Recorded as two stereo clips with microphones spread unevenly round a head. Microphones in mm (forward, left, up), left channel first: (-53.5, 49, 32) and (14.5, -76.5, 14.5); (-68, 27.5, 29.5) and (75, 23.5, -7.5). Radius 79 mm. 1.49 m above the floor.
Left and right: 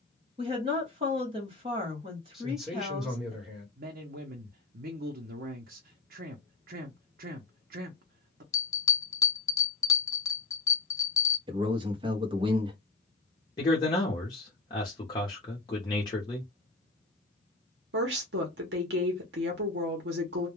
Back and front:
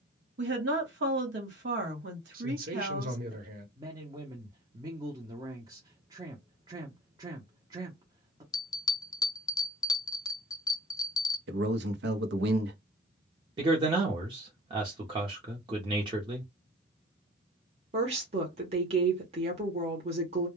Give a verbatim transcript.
We had not followed them far when three Sensations, cows... on the other hand. Men and women mingled in the ranks. Tramp, tramp, tramp, tramp. It rose and fell with the wind. Bigger than ours? Asked Lukashka, good-naturedly. First look that they gave at the upper world was a gl-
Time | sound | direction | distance
0.4 | a woman speaking | straight ahead | 1.3 m
2.3 | a man speaking | 25° left | 1.1 m
3.8 | a man speaking | 60° right | 0.7 m
8.5 | a bell | 165° left | 0.5 m
11.5 | a man speaking | straight ahead | 0.8 m
13.6 | a man speaking | 55° left | 0.8 m
17.9 | a woman speaking | 60° right | 0.8 m